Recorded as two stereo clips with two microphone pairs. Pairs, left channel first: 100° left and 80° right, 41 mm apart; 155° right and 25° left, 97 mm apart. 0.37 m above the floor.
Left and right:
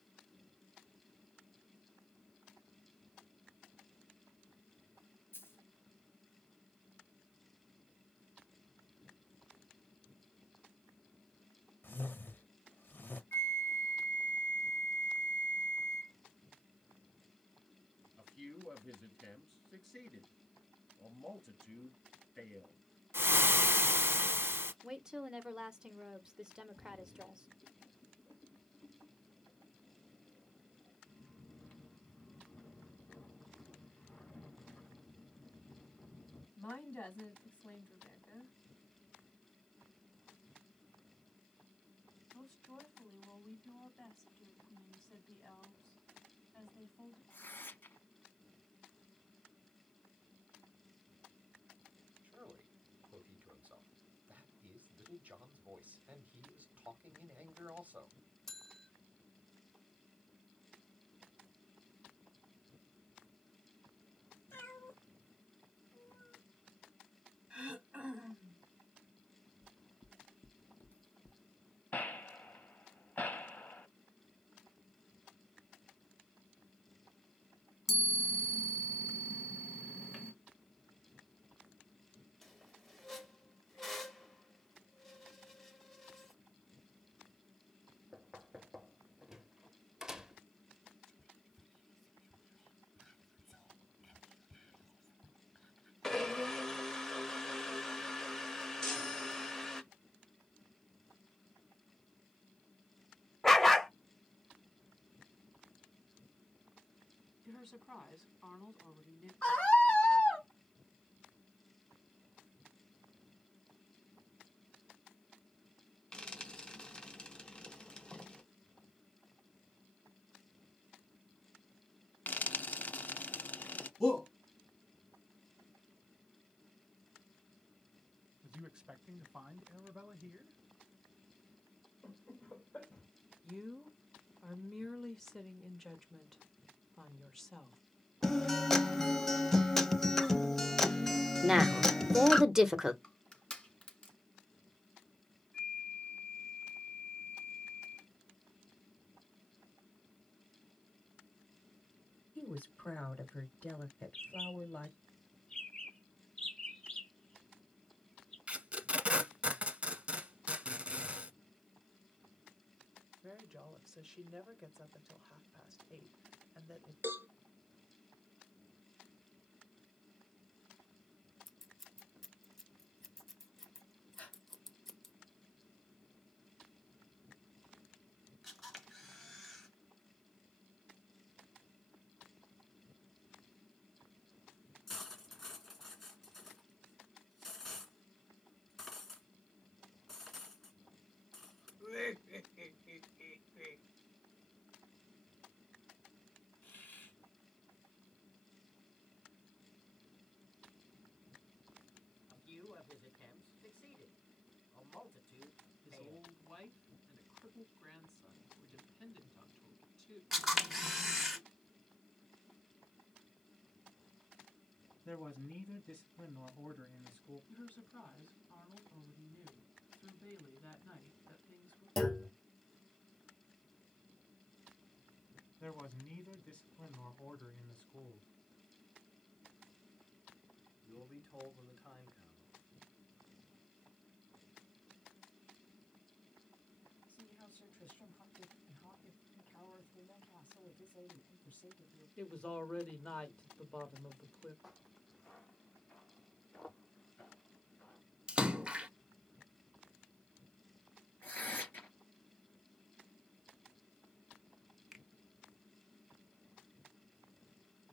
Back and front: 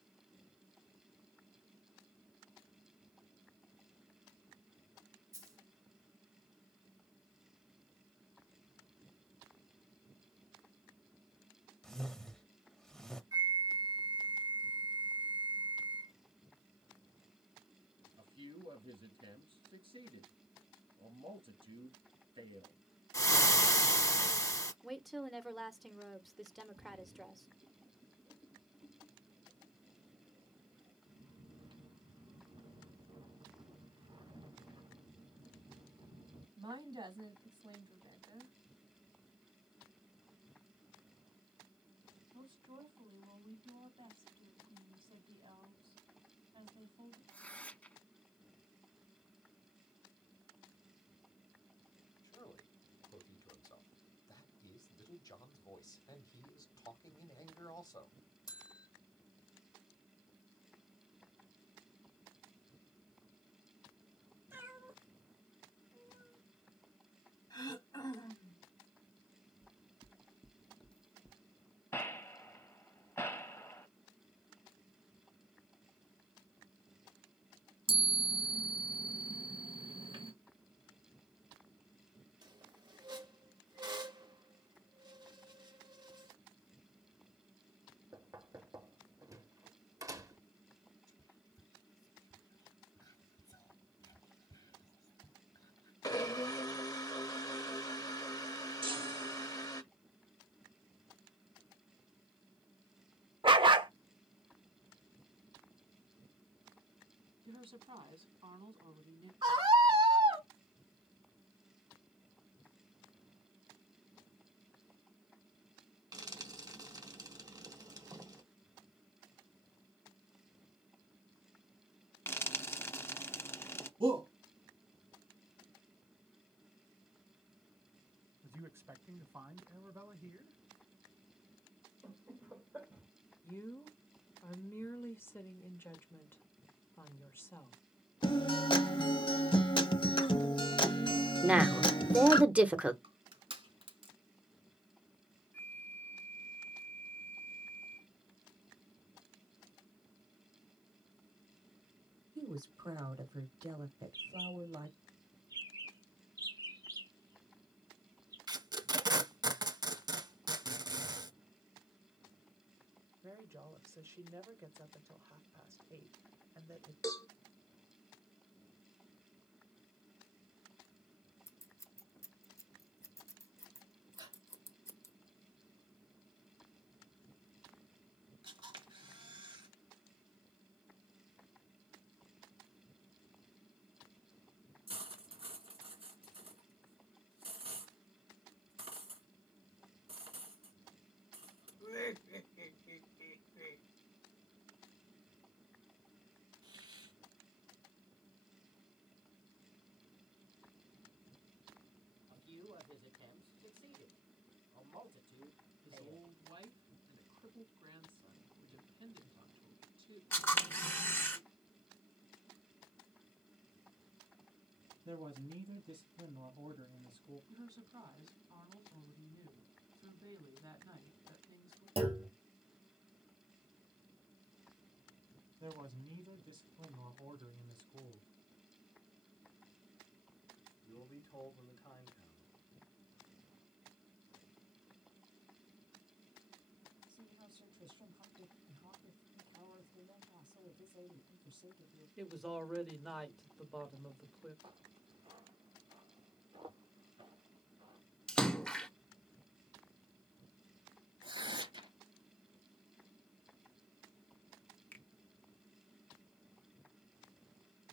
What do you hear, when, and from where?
5.3 s a dropped coin: 70° left, 1.3 m
11.8 s a whoosh: 120° left, 0.6 m
13.3 s a flute: 65° left, 1.3 m
18.2 s a man speaking: 15° left, 2.5 m
23.1 s frying: 100° right, 0.7 m
24.8 s a woman speaking: 65° right, 0.8 m
26.7 s a splash: 30° left, 3 m
31.1 s snoring: 45° left, 3.5 m
36.6 s a woman speaking: 50° left, 2.5 m
42.3 s a woman speaking: 25° left, 3 m
47.3 s tearing paper: 130° left, 0.6 m
52.2 s a man speaking: 125° right, 1.4 m
58.5 s a bell: 175° left, 1.5 m
64.5 s a cat meowing: 85° left, 1.1 m
67.5 s throat clearing: 140° right, 1.7 m
69.6 s footsteps: 65° left, 0.8 m; by 71.4 s 140° left, 0.9 m
71.9 s a gunshot: 140° left, 1.0 m
77.9 s a chime: 10° left, 1.6 m
82.4 s a squeak: 15° left, 0.9 m
88.1 s knocking: 10° right, 0.7 m
91.1 s whispering: straight behind, 1.9 m
96.0 s a blender: 175° left, 1.1 m
98.8 s a chime: 25° left, 2.5 m
103.4 s a dog barking: 15° left, 0.6 m
107.4 s a woman speaking: 20° left, 2.5 m
109.4 s a scream: 40° left, 2 m
116.1 s frying: 40° left, 1.8 m
122.3 s frying: 140° left, 0.7 m
124.0 s a shout: 10° left, 2.5 m
128.4 s a man speaking: 25° right, 1.1 m
132.0 s laughter: 75° left, 1.1 m
133.4 s a woman speaking: 175° left, 0.9 m
138.2 s a guitar: straight behind, 0.7 m
141.4 s a woman speaking: 25° right, 0.9 m
143.0 s crushing: 35° left, 3.5 m
145.5 s a flute: 150° left, 0.6 m
152.3 s a woman speaking: 50° left, 1.7 m
154.1 s a bird: 40° left, 1.2 m
158.5 s tape being pulled: 25° right, 0.8 m
163.2 s a woman speaking: 10° right, 1.1 m
167.0 s a cowbell: 105° right, 0.7 m
171.5 s scissors: 175° left, 0.7 m
174.2 s breathing: 45° left, 2.5 m
178.4 s a camera shutter: 10° left, 2 m
184.9 s cutlery clinking: 15° left, 2 m
191.8 s laughter: straight behind, 1.4 m
196.6 s a hiss: 55° left, 1.8 m
202.3 s a man speaking: 30° left, 3.5 m
205.8 s a woman speaking: 20° left, 2.5 m
210.3 s a camera shutter: 160° right, 1.5 m
215.1 s a man speaking: 30° left, 3 m
217.5 s a woman speaking: 60° left, 2.5 m
222.0 s a clunk: 15° left, 2.5 m
225.6 s a man speaking: 35° left, 2.5 m
230.8 s a man speaking: 170° left, 1.7 m
237.1 s a woman speaking: 45° left, 3 m
242.2 s a man speaking: 110° left, 1.0 m
244.6 s footsteps: 5° left, 0.8 m; by 248.0 s 50° left, 3 m
248.3 s a splash: 85° right, 0.7 m
251.2 s tearing paper: 50° left, 2.5 m
254.9 s a finger snap: 145° right, 0.9 m